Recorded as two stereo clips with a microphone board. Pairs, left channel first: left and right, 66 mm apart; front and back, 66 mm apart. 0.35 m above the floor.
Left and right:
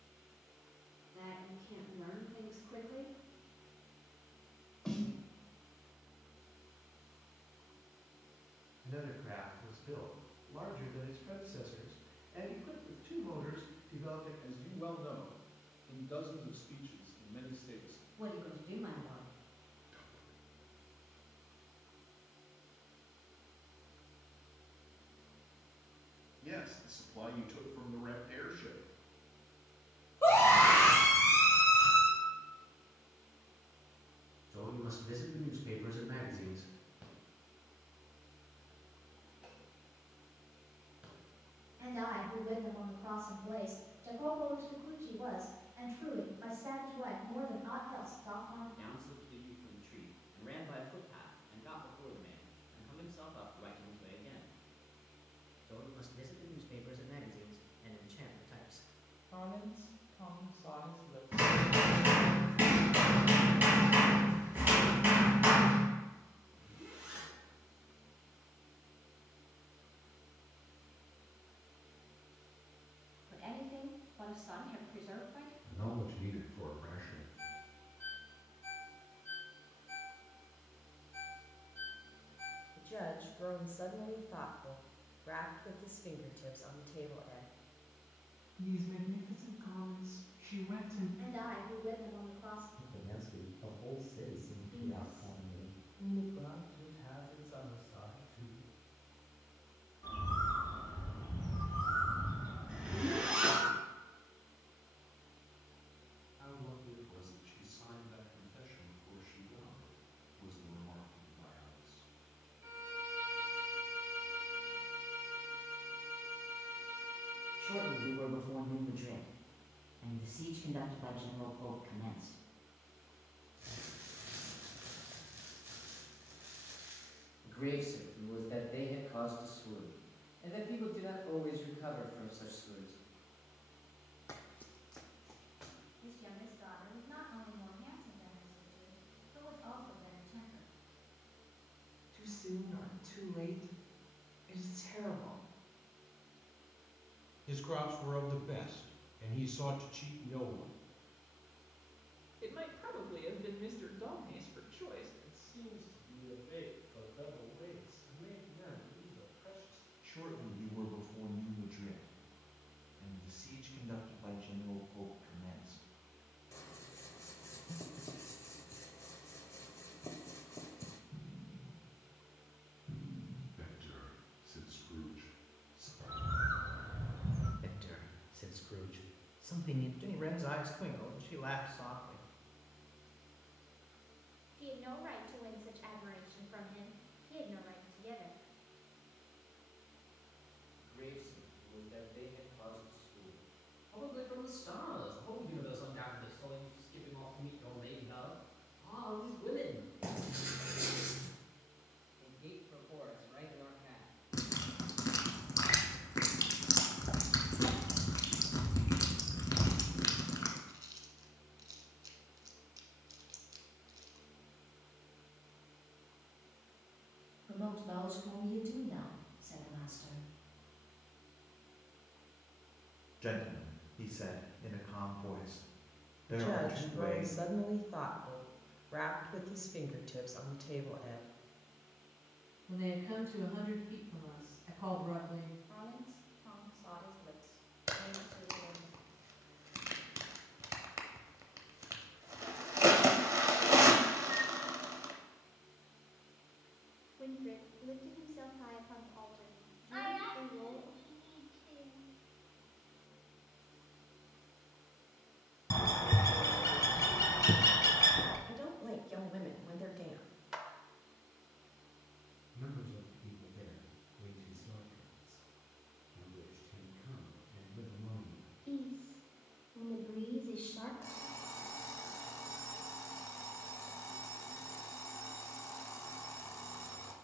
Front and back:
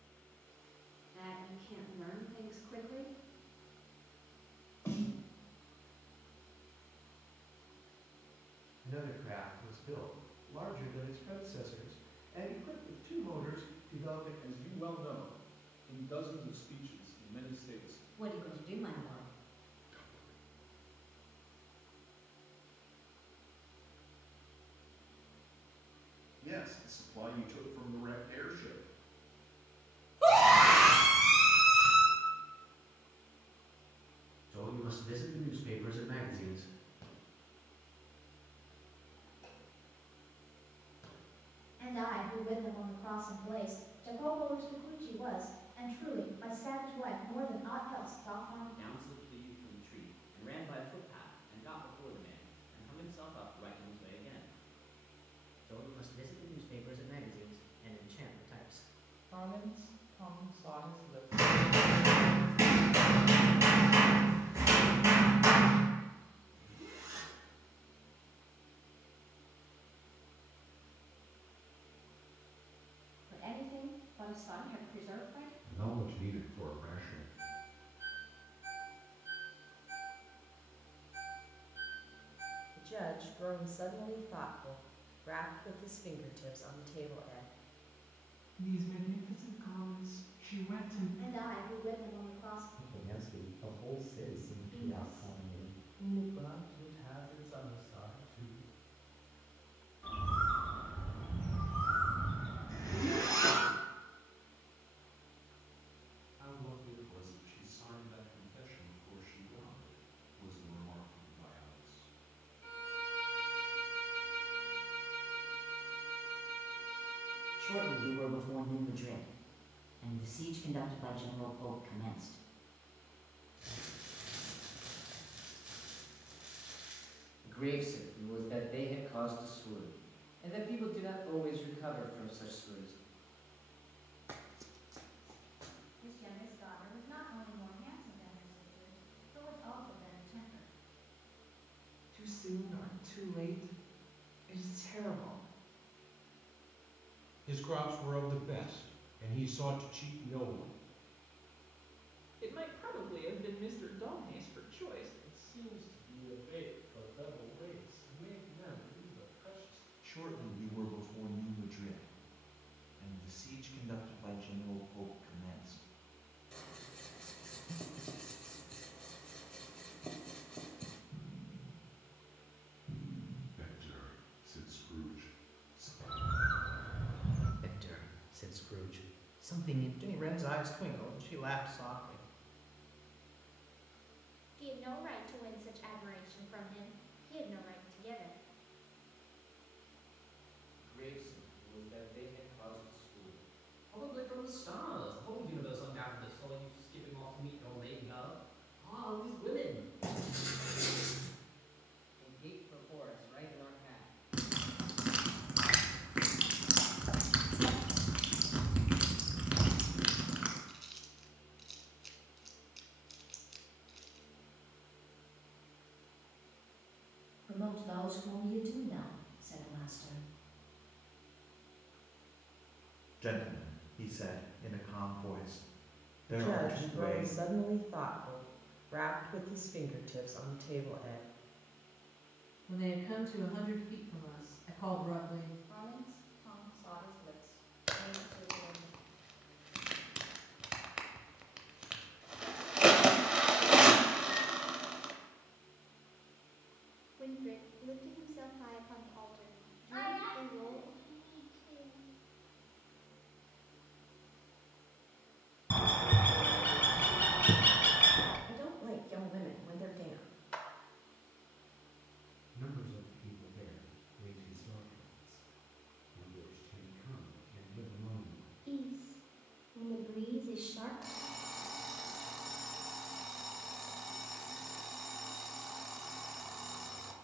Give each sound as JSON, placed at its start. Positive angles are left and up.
{"t": 1.1, "sound": "a woman speaking", "azimuth_deg": -100, "distance_m": 3.0}
{"t": 4.8, "sound": "a snare drum", "azimuth_deg": 15, "distance_m": 0.8}
{"t": 8.8, "sound": "a man speaking", "azimuth_deg": -150, "distance_m": 2.5}
{"t": 14.4, "sound": "a man speaking", "azimuth_deg": 40, "distance_m": 1.4}
{"t": 18.2, "sound": "a woman speaking", "azimuth_deg": -90, "distance_m": 1.7}
{"t": 19.9, "sound": "whispering", "azimuth_deg": -130, "distance_m": 0.8}
{"t": 26.4, "sound": "a man speaking", "azimuth_deg": -160, "distance_m": 1.9}
{"t": 30.2, "sound": "a scream", "azimuth_deg": 95, "distance_m": 1.9}
{"t": 34.5, "sound": "a man speaking", "azimuth_deg": -115, "distance_m": 3.5}
{"t": 37.0, "sound": "a rattle", "azimuth_deg": -15, "distance_m": 1.7}
{"t": 41.8, "sound": "a woman speaking", "azimuth_deg": -55, "distance_m": 3.0}
{"t": 48.8, "sound": "a man speaking", "azimuth_deg": 20, "distance_m": 1.0}
{"t": 55.7, "sound": "a man speaking", "azimuth_deg": -155, "distance_m": 1.5}
{"t": 59.3, "sound": "a woman speaking", "azimuth_deg": 125, "distance_m": 1.2}
{"t": 61.3, "sound": "hammering", "azimuth_deg": -145, "distance_m": 1.9}
{"t": 66.5, "sound": "a zipper", "azimuth_deg": -160, "distance_m": 1.9}
{"t": 73.3, "sound": "a woman speaking", "azimuth_deg": -165, "distance_m": 1.7}
{"t": 75.6, "sound": "a man speaking", "azimuth_deg": 125, "distance_m": 1.8}
{"t": 77.4, "sound": "a ringtone", "azimuth_deg": 140, "distance_m": 1.9}
{"t": 82.8, "sound": "a woman speaking", "azimuth_deg": 60, "distance_m": 1.0}
{"t": 88.6, "sound": "a woman speaking", "azimuth_deg": -50, "distance_m": 2.5}
{"t": 91.2, "sound": "a woman speaking", "azimuth_deg": -35, "distance_m": 2.0}
{"t": 92.8, "sound": "a man speaking", "azimuth_deg": 70, "distance_m": 2.5}
{"t": 94.7, "sound": "a woman speaking", "azimuth_deg": -45, "distance_m": 1.1}
{"t": 96.3, "sound": "a man speaking", "azimuth_deg": 110, "distance_m": 2.0}
{"t": 100.0, "sound": "a bird", "azimuth_deg": 70, "distance_m": 1.7}
{"t": 102.7, "sound": "a zipper", "azimuth_deg": -15, "distance_m": 1.2}
{"t": 106.4, "sound": "a man speaking", "azimuth_deg": -175, "distance_m": 2.5}
{"t": 112.6, "sound": "a violin", "azimuth_deg": -50, "distance_m": 2.5}
{"t": 117.6, "sound": "a man speaking", "azimuth_deg": -85, "distance_m": 1.0}
{"t": 123.6, "sound": "crumpling", "azimuth_deg": -115, "distance_m": 1.2}
{"t": 127.4, "sound": "a man speaking", "azimuth_deg": 70, "distance_m": 1.8}
{"t": 134.3, "sound": "running footsteps", "azimuth_deg": 130, "distance_m": 0.8}
{"t": 136.0, "sound": "a woman speaking", "azimuth_deg": -130, "distance_m": 2.0}
{"t": 142.1, "sound": "a woman speaking", "azimuth_deg": 155, "distance_m": 1.3}
{"t": 147.5, "sound": "a man speaking", "azimuth_deg": 150, "distance_m": 1.1}
{"t": 152.4, "sound": "a woman speaking", "azimuth_deg": -140, "distance_m": 0.9}
{"t": 155.2, "sound": "a man speaking", "azimuth_deg": 125, "distance_m": 1.7}
{"t": 160.0, "sound": "a man speaking", "azimuth_deg": -65, "distance_m": 1.4}
{"t": 166.5, "sound": "scissors", "azimuth_deg": 70, "distance_m": 0.6}
{"t": 171.1, "sound": "an explosion", "azimuth_deg": -125, "distance_m": 1.6}
{"t": 173.6, "sound": "a man speaking", "azimuth_deg": -160, "distance_m": 1.7}
{"t": 176.0, "sound": "a bird", "azimuth_deg": -70, "distance_m": 0.6}
{"t": 177.6, "sound": "a man speaking", "azimuth_deg": 100, "distance_m": 0.9}
{"t": 180.0, "sound": "a man speaking", "azimuth_deg": 70, "distance_m": 1.0}
{"t": 184.6, "sound": "a woman speaking", "azimuth_deg": -70, "distance_m": 0.9}
{"t": 190.8, "sound": "a man speaking", "azimuth_deg": 60, "distance_m": 2.0}
{"t": 193.9, "sound": "a man speaking", "azimuth_deg": 110, "distance_m": 2.0}
{"t": 200.0, "sound": "writing", "azimuth_deg": -35, "distance_m": 2.0}
{"t": 202.2, "sound": "a man speaking", "azimuth_deg": -45, "distance_m": 1.4}
{"t": 204.3, "sound": "dripping", "azimuth_deg": 110, "distance_m": 0.7}
{"t": 210.7, "sound": "chewing", "azimuth_deg": -90, "distance_m": 0.9}
{"t": 217.5, "sound": "a woman speaking", "azimuth_deg": -135, "distance_m": 2.0}
{"t": 223.2, "sound": "a man speaking", "azimuth_deg": 40, "distance_m": 1.1}
{"t": 226.3, "sound": "a woman speaking", "azimuth_deg": 175, "distance_m": 1.0}
{"t": 232.7, "sound": "a woman speaking", "azimuth_deg": -45, "distance_m": 2.5}
{"t": 235.7, "sound": "a woman speaking", "azimuth_deg": 10, "distance_m": 1.5}
{"t": 237.9, "sound": "a crack", "azimuth_deg": -105, "distance_m": 0.7}
{"t": 244.3, "sound": "a flute", "azimuth_deg": -90, "distance_m": 2.5}
{"t": 247.2, "sound": "a woman speaking", "azimuth_deg": 140, "distance_m": 0.9}
{"t": 249.9, "sound": "a child speaking", "azimuth_deg": -5, "distance_m": 1.2}
{"t": 255.7, "sound": "a bird", "azimuth_deg": 55, "distance_m": 0.6}
{"t": 258.5, "sound": "a woman speaking", "azimuth_deg": -170, "distance_m": 1.2}
{"t": 260.5, "sound": "a clap", "azimuth_deg": -25, "distance_m": 0.7}
{"t": 262.5, "sound": "a man speaking", "azimuth_deg": -130, "distance_m": 2.5}
{"t": 268.7, "sound": "a woman speaking", "azimuth_deg": 130, "distance_m": 1.1}
{"t": 271.0, "sound": "an alarm clock", "azimuth_deg": 90, "distance_m": 0.7}